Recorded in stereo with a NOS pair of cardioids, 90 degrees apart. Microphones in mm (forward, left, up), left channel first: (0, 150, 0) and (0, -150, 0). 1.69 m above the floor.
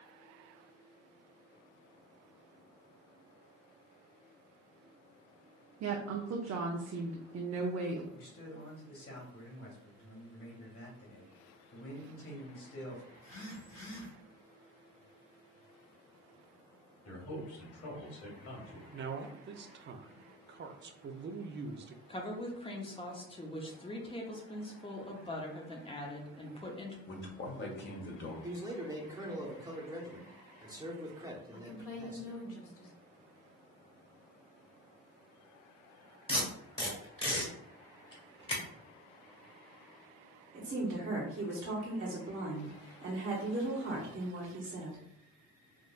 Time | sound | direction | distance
5.8 | a woman speaking | 55° right | 0.6 m
8.1 | a man speaking | 45° left | 2.0 m
13.2 | a phone buzzing | 25° left | 1.7 m
17.1 | a man speaking | 50° left | 1.7 m
18.9 | a man speaking | 40° right | 0.5 m
22.1 | a woman speaking | 20° left | 0.8 m
27.1 | a man speaking | 40° left | 1.1 m
28.4 | a man speaking | 15° right | 1.0 m
31.5 | a woman speaking | 50° left | 1.3 m
36.3 | tape being pulled | 15° left | 1.3 m
40.5 | a woman speaking | 45° right | 1.1 m